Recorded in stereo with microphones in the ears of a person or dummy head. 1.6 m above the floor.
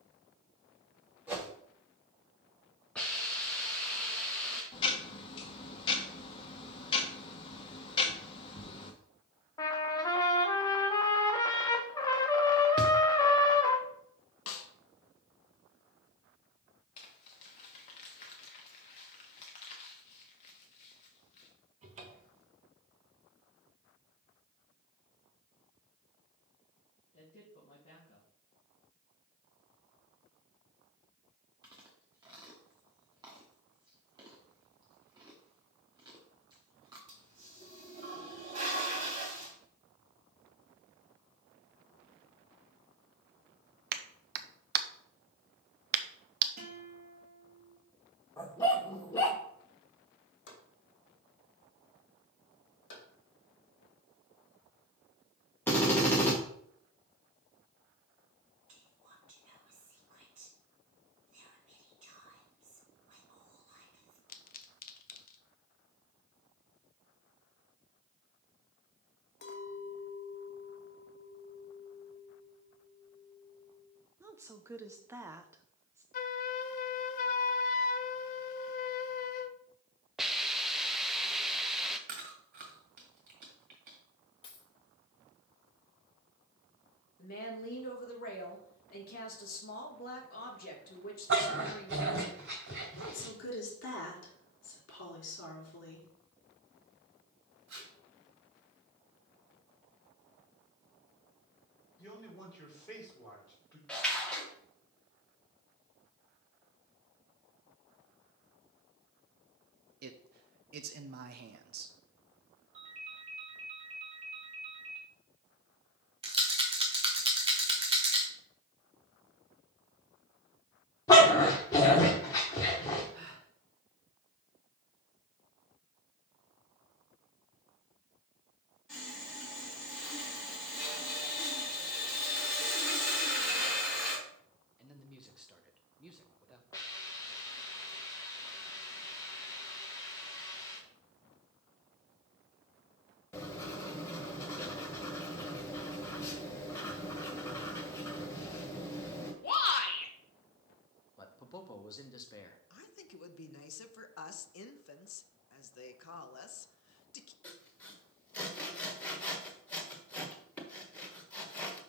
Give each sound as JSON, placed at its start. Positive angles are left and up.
{"t": 1.3, "sound": "a whoosh", "side_deg": -5, "distance_m": 2.5}
{"t": 3.0, "sound": "a hiss", "side_deg": 5, "distance_m": 3.0}
{"t": 4.7, "sound": "ticking", "side_deg": 30, "distance_m": 1.0}
{"t": 9.6, "sound": "a trumpet", "side_deg": 25, "distance_m": 0.8}
{"t": 12.8, "sound": "a thud", "side_deg": -25, "distance_m": 1.3}
{"t": 14.5, "sound": "a snare drum", "side_deg": 80, "distance_m": 1.0}
{"t": 17.0, "sound": "crumpling", "side_deg": 35, "distance_m": 1.1}
{"t": 21.8, "sound": "a cupboard door", "side_deg": -35, "distance_m": 1.1}
{"t": 27.1, "sound": "a man speaking", "side_deg": 35, "distance_m": 2.5}
{"t": 31.6, "sound": "chewing", "side_deg": -20, "distance_m": 1.3}
{"t": 37.1, "sound": "a toilet flushing", "side_deg": -35, "distance_m": 2.5}
{"t": 43.9, "sound": "a clap", "side_deg": -60, "distance_m": 0.7}
{"t": 46.6, "sound": "a guitar", "side_deg": -50, "distance_m": 2.5}
{"t": 48.4, "sound": "a dog barking", "side_deg": 15, "distance_m": 1.5}
{"t": 50.5, "sound": "chopping", "side_deg": 65, "distance_m": 3.0}
{"t": 55.7, "sound": "a drill", "side_deg": 15, "distance_m": 2.5}
{"t": 58.7, "sound": "whispering", "side_deg": -40, "distance_m": 3.0}
{"t": 64.3, "sound": "a pop", "side_deg": 50, "distance_m": 0.6}
{"t": 69.4, "sound": "a clink", "side_deg": 55, "distance_m": 1.3}
{"t": 74.2, "sound": "a woman speaking", "side_deg": -10, "distance_m": 0.7}
{"t": 76.1, "sound": "a flute", "side_deg": 50, "distance_m": 0.5}
{"t": 80.2, "sound": "a hiss", "side_deg": -5, "distance_m": 0.7}
{"t": 82.1, "sound": "chewing", "side_deg": -45, "distance_m": 1.9}
{"t": 84.4, "sound": "a dropped coin", "side_deg": 25, "distance_m": 1.2}
{"t": 87.2, "sound": "a woman speaking", "side_deg": 55, "distance_m": 2.0}
{"t": 91.3, "sound": "a dog barking", "side_deg": -60, "distance_m": 2.5}
{"t": 93.0, "sound": "a woman speaking", "side_deg": 70, "distance_m": 3.5}
{"t": 97.7, "sound": "tape being pulled", "side_deg": -70, "distance_m": 2.5}
{"t": 102.0, "sound": "a man speaking", "side_deg": 15, "distance_m": 4.0}
{"t": 103.9, "sound": "a splash", "side_deg": 5, "distance_m": 2.5}
{"t": 110.0, "sound": "a man speaking", "side_deg": -50, "distance_m": 0.8}
{"t": 112.7, "sound": "a ringtone", "side_deg": -40, "distance_m": 2.0}
{"t": 116.2, "sound": "a rattle", "side_deg": -25, "distance_m": 1.0}
{"t": 121.1, "sound": "a dog barking", "side_deg": 20, "distance_m": 1.3}
{"t": 123.1, "sound": "a gasp", "side_deg": -55, "distance_m": 3.0}
{"t": 128.9, "sound": "sawing", "side_deg": 5, "distance_m": 4.0}
{"t": 134.8, "sound": "a man speaking", "side_deg": 0, "distance_m": 1.1}
{"t": 136.7, "sound": "a hiss", "side_deg": 20, "distance_m": 1.1}
{"t": 143.3, "sound": "writing", "side_deg": 15, "distance_m": 1.4}
{"t": 149.4, "sound": "a shout", "side_deg": 55, "distance_m": 1.3}
{"t": 151.2, "sound": "a man speaking", "side_deg": 20, "distance_m": 0.9}
{"t": 152.7, "sound": "a woman speaking", "side_deg": 80, "distance_m": 0.8}
{"t": 157.4, "sound": "sawing", "side_deg": 10, "distance_m": 1.3}